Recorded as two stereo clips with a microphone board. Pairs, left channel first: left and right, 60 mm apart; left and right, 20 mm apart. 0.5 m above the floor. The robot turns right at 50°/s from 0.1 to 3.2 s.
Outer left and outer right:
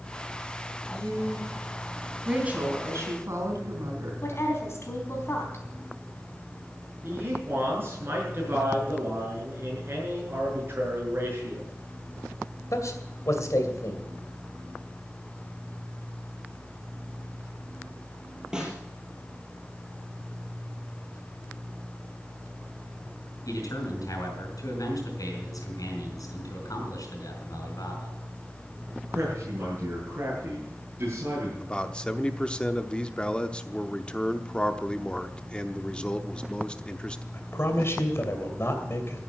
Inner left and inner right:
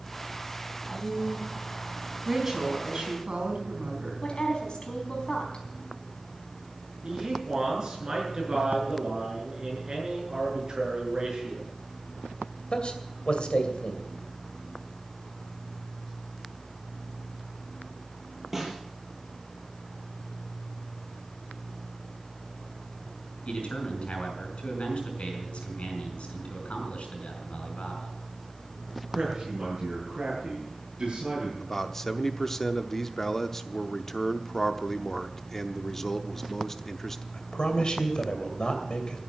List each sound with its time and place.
0.9 s a woman speaking: 95° left, 5 m; by 1.5 s 125° left, 5 m
2.2 s a woman speaking: 165° right, 4 m; by 4.1 s 120° right, 4 m
4.2 s a woman speaking: 50° left (ahead or behind), 4 m
7.0 s a man speaking: 40° right (ahead or behind), 6.5 m
12.7 s a man speaking: 60° left (ahead or behind), 2.5 m
18.5 s a snare drum: 10° right (ahead or behind), 4 m
23.4 s a man speaking: 80° left, 5 m
29.1 s a man speaking: 40° right (ahead or behind), 8.5 m
31.6 s a man speaking: 15° left (ahead or behind), 0.8 m
37.3 s a man speaking: 45° left (ahead or behind), 2.5 m